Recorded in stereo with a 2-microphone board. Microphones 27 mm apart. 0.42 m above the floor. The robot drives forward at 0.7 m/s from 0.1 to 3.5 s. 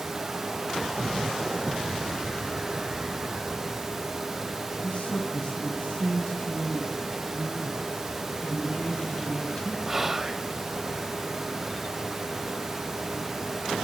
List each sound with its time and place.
4.8 s a man speaking: 65° left (ahead or behind), 5.5 m
9.9 s whispering: 15° right (ahead or behind), 1.6 m